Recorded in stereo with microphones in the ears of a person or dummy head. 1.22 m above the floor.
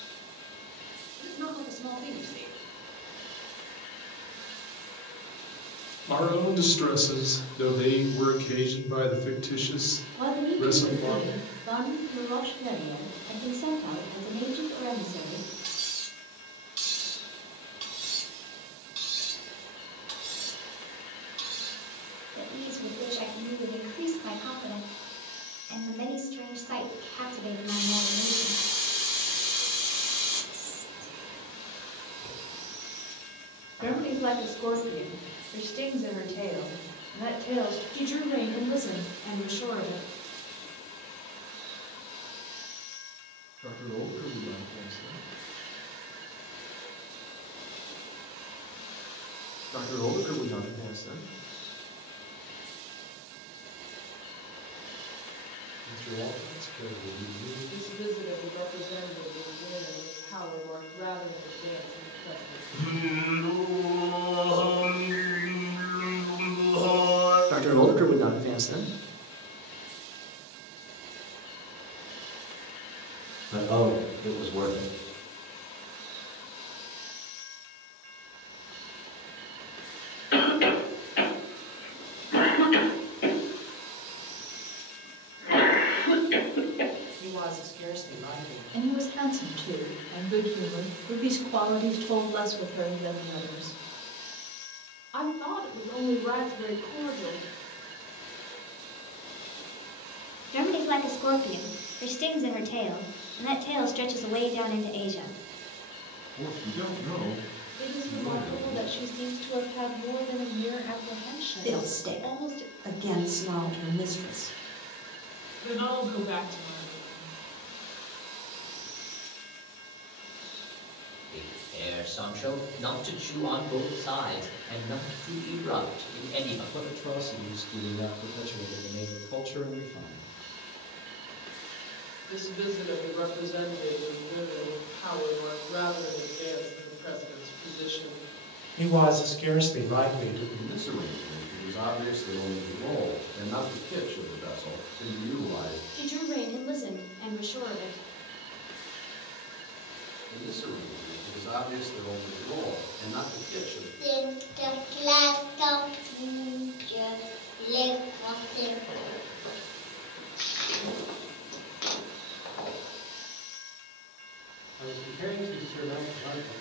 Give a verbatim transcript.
But it's not like a small thing, you see. Our own distresses, though they were occasioned by the fictitious While Demetrius was reciprocity. king, gone to La Roche-Guerrière and been sent out as an agent or emissary. The ease with which I can move increased my confidence, and the many strange sights captivated my imagination. Germany's like a scorpion. Her sting's in her tail, and that tail. She drew rein and listened, and was sure of it. Doctor Oldker would like to answer. Doctor Oldker would like to answer. Mister Walcott's care will be needed. This visit of the representative of women with power marked rather an advance in the precedent. Doctor Oldker would not advance then. But oh, it was worth it. He was scarcely likely. And he was handsome, too, and good-humored. Ruby's qualities told less with her than the others. I thought it was only raspberry cordial. Germany's like a scorpion. Her sting's in her tail, and that tail stretches away down into Asia. Of course, we don't know. It is remarkable that she seems to have had more than a mere apprehension. Fiddlestick. Almost again, snarled her mistress. Then I'll go back to my room. Take care, Sancho, not to chew on both sides, and not to erupt in any of... What atrocities do we not perpetuate in the name of culture and refinement? This visit of the representative of women with power marked rather an advance in the president's position. He was scarcely likely to... In this arrangement, it is obvious that only the roll, and not the pitch of the vessel, can be utilized. She drew rein and listened, and was sure of it. In this arrangement, it is obvious that only the roll, and not the pitch of... Since the classical future, le français. I was preparing to serve alcohol.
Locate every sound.
1.2 s a woman speaking: 45° right (ahead or behind), 0.6 m
6.1 s a man speaking: 50° left (ahead or behind), 0.7 m
10.2 s a woman speaking: 40° right (ahead or behind), 0.6 m
15.6 s cutlery clinking: 40° right (ahead or behind), 0.6 m
22.4 s a woman speaking: 55° right (ahead or behind), 1.0 m
27.6 s a running tap: 80° left, 0.9 m
30.5 s whispering: 40° right (ahead or behind), 0.9 m
33.8 s a woman speaking: 15° left (ahead or behind), 0.7 m
37.9 s a woman speaking: 40° left (ahead or behind), 0.6 m
43.6 s a man speaking: 25° right (ahead or behind), 1.1 m
49.7 s a man speaking: 10° left (ahead or behind), 0.5 m
55.9 s a man speaking: 20° left (ahead or behind), 1.1 m
57.7 s a woman speaking: 30° left (ahead or behind), 1.2 m
62.7 s singing: 65° left (ahead or behind), 1.3 m
67.5 s a man speaking: 80° right, 0.5 m
73.5 s a man speaking: 35° right (ahead or behind), 0.9 m
80.3 s a cough: 45° left (ahead or behind), 0.6 m
87.2 s a man speaking: 65° right (ahead or behind), 0.7 m
88.7 s a woman speaking: 55° right (ahead or behind), 0.8 m
95.1 s a woman speaking: 35° left (ahead or behind), 0.6 m
100.5 s a woman speaking: 40° left (ahead or behind), 0.5 m
106.4 s a man speaking: 25° right (ahead or behind), 1.1 m
107.8 s a woman speaking: 35° left (ahead or behind), 0.6 m
111.6 s a woman speaking: 20° right (ahead or behind), 0.6 m
115.6 s a woman speaking: 70° left (ahead or behind), 1.0 m
121.3 s a man speaking: centre (ahead or behind), 0.8 m
126.7 s a man speaking: 60° left (ahead or behind), 1.2 m
132.3 s a woman speaking: 40° left (ahead or behind), 0.9 m
138.8 s a man speaking: 50° left (ahead or behind), 0.8 m
140.5 s a man speaking: 10° right (ahead or behind), 0.5 m
145.9 s a woman speaking: 25° left (ahead or behind), 0.6 m
150.3 s a man speaking: 45° right (ahead or behind), 0.8 m
154.0 s singing: 75° left (ahead or behind), 0.8 m
158.9 s a splash: 55° left (ahead or behind), 0.5 m
164.8 s a man speaking: 40° left (ahead or behind), 1.1 m